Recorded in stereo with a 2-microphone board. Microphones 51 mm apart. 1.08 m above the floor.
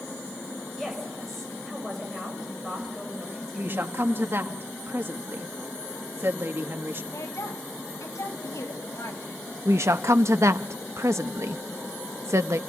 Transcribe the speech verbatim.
Yes, yes. How was it now? You thought to go with me? You shall come to that presently, said Lady Henrietta. We shall come to that presently, said Lady...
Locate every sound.
0.8 s a woman speaking: centre (ahead or behind), 6.5 m
3.5 s a woman speaking: 50° right (ahead or behind), 2 m
7.1 s a woman speaking: 75° left (ahead or behind), 6 m
9.7 s a woman speaking: 65° right (ahead or behind), 1.1 m